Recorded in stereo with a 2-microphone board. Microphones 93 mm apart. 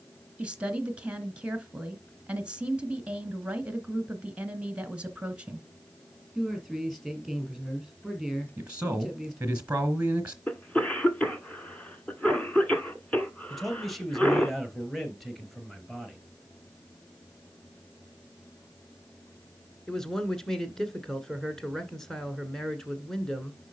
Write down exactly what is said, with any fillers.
He studied the cannon carefully, and it seemed to be aimed right at a group of the enemy that was approaching. Two or three state game preserves for deer. If so, it is probably an ex- He told me she was made out of a rib taken from my body. It was one which made it difficult for her to reconcile her marriage with Wyndham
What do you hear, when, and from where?
0.4 s a woman speaking: 10° right (ahead or behind), 1.6 m
6.3 s a man speaking: centre (ahead or behind), 3.5 m
8.6 s a man speaking: 15° right (ahead or behind), 1.4 m
10.5 s a cough: 15° left (ahead or behind), 1.7 m
13.5 s a man speaking: centre (ahead or behind), 2 m
19.9 s a man speaking: 5° left (ahead or behind), 1.8 m